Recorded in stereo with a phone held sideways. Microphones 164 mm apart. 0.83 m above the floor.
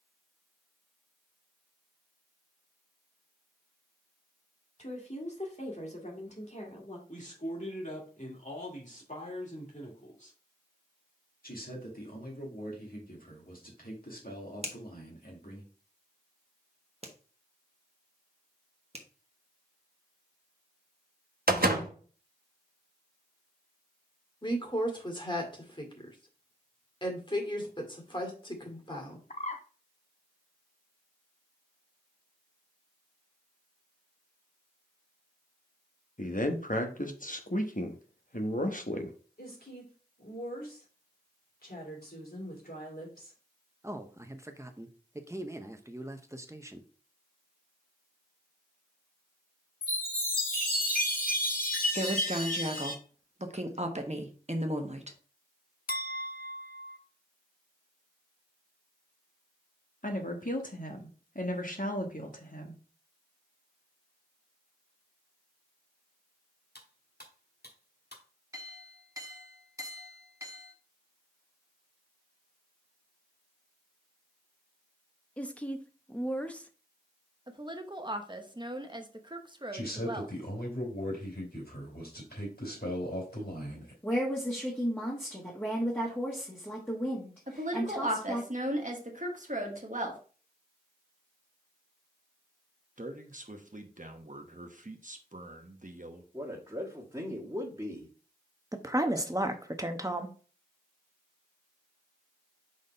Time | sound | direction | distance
4.8 | a woman speaking | 45° left (ahead or behind) | 2.0 m
7.1 | a man speaking | 50° left (ahead or behind) | 2.5 m
11.4 | a man speaking | 65° left (ahead or behind) | 2 m
14.6 | a finger snap | 40° right (ahead or behind) | 1.1 m
21.5 | a door slam | 70° right (ahead or behind) | 1.1 m
24.4 | a woman speaking | 30° left (ahead or behind) | 1.9 m
29.3 | a bird | 45° left (ahead or behind) | 0.6 m
36.2 | a man speaking | 55° left (ahead or behind) | 1.0 m
39.4 | a woman speaking | 70° left (ahead or behind) | 3.5 m
43.8 | a man speaking | 20° right (ahead or behind) | 0.6 m
49.8 | a chime | 65° left (ahead or behind) | 3.5 m
52.0 | a woman speaking | 45° right (ahead or behind) | 1.0 m
55.9 | a clink | 70° left (ahead or behind) | 0.6 m
60.0 | a woman speaking | 55° left (ahead or behind) | 1.2 m
66.8 | cutlery clinking | 85° left | 1.5 m
68.5 | a clink | 20° right (ahead or behind) | 1.1 m
75.4 | a woman speaking | 10° left (ahead or behind) | 0.7 m
77.5 | a woman speaking | 30° right (ahead or behind) | 0.9 m
79.7 | a man speaking | 75° left (ahead or behind) | 3.5 m
84.0 | a woman speaking | 15° left (ahead or behind) | 1.3 m
87.5 | a woman speaking | 50° right (ahead or behind) | 1.3 m
93.0 | a man speaking | 55° right (ahead or behind) | 0.8 m
96.3 | a man speaking | 25° right (ahead or behind) | 1.5 m
98.7 | a woman speaking | 20° right (ahead or behind) | 0.8 m